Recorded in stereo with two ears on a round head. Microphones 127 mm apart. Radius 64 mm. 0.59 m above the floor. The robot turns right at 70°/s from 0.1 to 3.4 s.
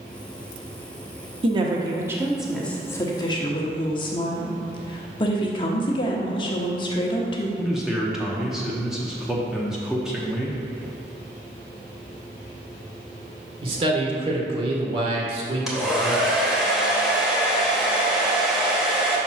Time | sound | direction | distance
1.4 | a woman speaking | 75° right | 0.9 m
7.6 | a man speaking | 5° right (ahead or behind) | 0.9 m
13.6 | a man speaking | 40° right (ahead or behind) | 1.4 m
15.7 | a hair dryer | 5° right (ahead or behind) | 1.8 m